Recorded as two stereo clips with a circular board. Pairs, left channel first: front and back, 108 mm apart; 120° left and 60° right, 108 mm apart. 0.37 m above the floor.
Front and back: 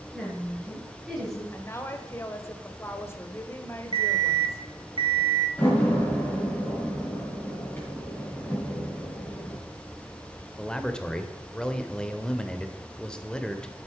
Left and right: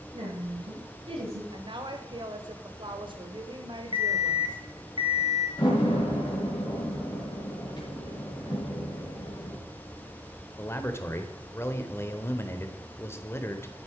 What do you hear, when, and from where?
0.1 s a woman speaking: 85° right, 7 m
1.5 s a woman speaking: 60° right, 1.6 m
3.9 s an alarm clock: 145° left, 1.1 m
5.6 s a door slam: 75° left, 4 m
10.6 s a man speaking: 75° left, 1.1 m